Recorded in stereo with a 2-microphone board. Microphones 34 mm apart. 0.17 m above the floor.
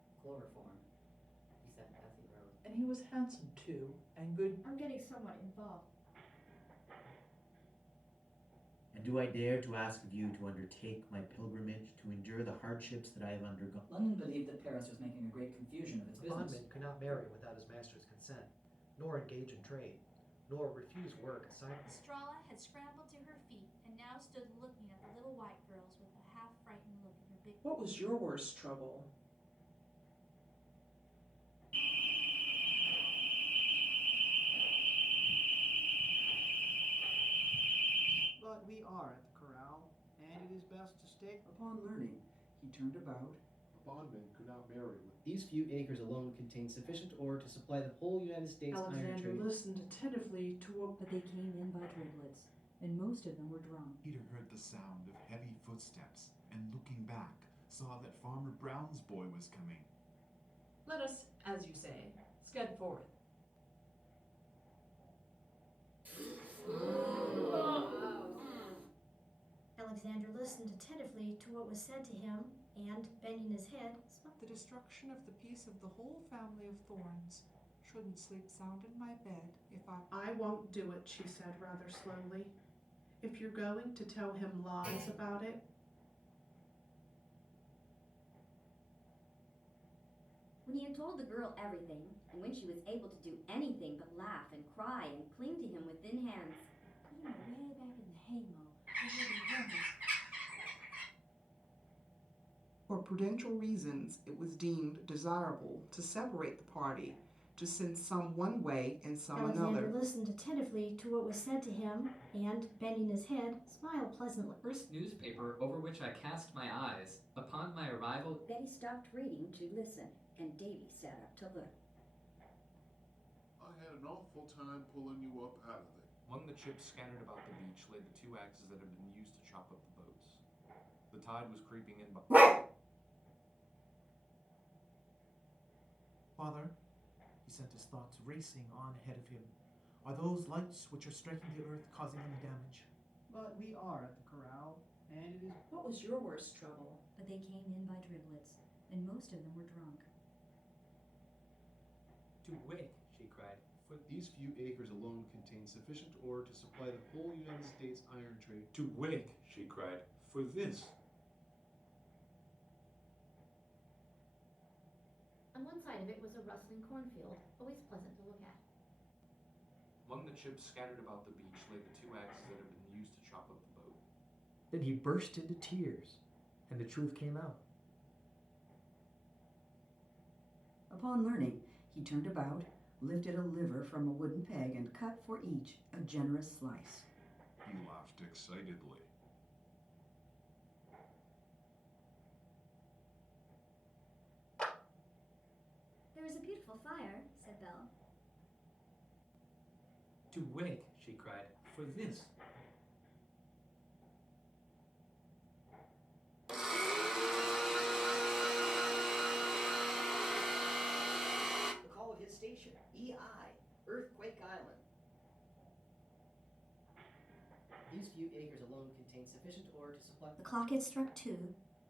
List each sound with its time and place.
0.2 s a man speaking: 50° right (ahead or behind), 3.5 m
2.6 s a woman speaking: 25° right (ahead or behind), 3.5 m
4.6 s a woman speaking: 60° left (ahead or behind), 2.5 m
8.9 s a man speaking: 60° left (ahead or behind), 3 m
13.9 s a man speaking: 35° right (ahead or behind), 3.5 m
16.2 s a man speaking: 40° left (ahead or behind), 1.6 m
21.9 s a woman speaking: 10° left (ahead or behind), 1.4 m
27.6 s a woman speaking: 30° right (ahead or behind), 4 m
31.7 s an alarm: 55° left (ahead or behind), 1.8 m
38.4 s a man speaking: 5° left (ahead or behind), 1.2 m
41.5 s a woman speaking: 30° right (ahead or behind), 1.3 m
43.7 s a man speaking: 15° right (ahead or behind), 3 m
45.2 s a man speaking: 40° left (ahead or behind), 2.5 m
48.7 s a woman speaking: 50° left (ahead or behind), 2 m
51.0 s a woman speaking: 60° left (ahead or behind), 2.5 m
54.0 s a man speaking: 20° left (ahead or behind), 1.1 m
60.9 s a woman speaking: 45° right (ahead or behind), 2 m
66.0 s a gasp: 55° right (ahead or behind), 2.5 m
69.8 s a woman speaking: 5° left (ahead or behind), 1.9 m
74.4 s a woman speaking: 5° left (ahead or behind), 1.1 m
80.1 s a woman speaking: 20° left (ahead or behind), 2.5 m
84.8 s a clunk: 40° right (ahead or behind), 1.1 m
90.7 s a woman speaking: 25° left (ahead or behind), 1.8 m
96.9 s a woman speaking: 45° left (ahead or behind), 2 m
98.9 s a bird: 60° right (ahead or behind), 4 m
102.9 s a woman speaking: 20° right (ahead or behind), 1.2 m
109.3 s a woman speaking: 15° left (ahead or behind), 1.3 m
114.6 s a man speaking: 20° right (ahead or behind), 2.0 m
118.5 s a woman speaking: 50° left (ahead or behind), 2.5 m
123.6 s a man speaking: centre (ahead or behind), 1.5 m
126.3 s a man speaking: 25° right (ahead or behind), 1.1 m
132.3 s a dog barking: 55° right (ahead or behind), 1.6 m
136.4 s a man speaking: 20° right (ahead or behind), 1.0 m
143.3 s a man speaking: 50° left (ahead or behind), 3 m
145.7 s a woman speaking: 50° right (ahead or behind), 2.5 m
147.2 s a woman speaking: 15° left (ahead or behind), 1.9 m
152.4 s a man speaking: 15° left (ahead or behind), 1.5 m
154.1 s a man speaking: 25° left (ahead or behind), 1.3 m
158.7 s a man speaking: 20° right (ahead or behind), 1.6 m
165.5 s a woman speaking: 45° left (ahead or behind), 1.6 m
170.1 s a man speaking: 30° right (ahead or behind), 1.8 m
174.7 s a man speaking: 25° left (ahead or behind), 1.0 m
180.9 s a woman speaking: 20° right (ahead or behind), 1.2 m
187.7 s a man speaking: centre (ahead or behind), 1.1 m
194.6 s a clap: 30° left (ahead or behind), 2.5 m
196.2 s a woman speaking: 30° left (ahead or behind), 2.5 m
200.3 s a man speaking: 15° left (ahead or behind), 1.6 m
206.5 s a blender: 15° right (ahead or behind), 1.3 m
211.8 s a man speaking: 30° right (ahead or behind), 3 m
217.9 s a man speaking: 60° right (ahead or behind), 3 m
220.4 s a woman speaking: 15° left (ahead or behind), 1.3 m